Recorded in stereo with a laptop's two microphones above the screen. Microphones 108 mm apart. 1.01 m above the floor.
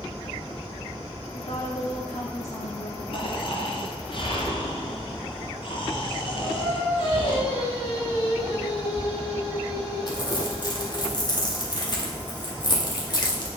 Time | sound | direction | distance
1.3 | a woman speaking | 80° left | 1.1 m
3.1 | snoring | 50° left (ahead or behind) | 1.0 m
6.4 | singing | 70° left (ahead or behind) | 2.5 m
10.1 | crumpling | 40° left (ahead or behind) | 1.4 m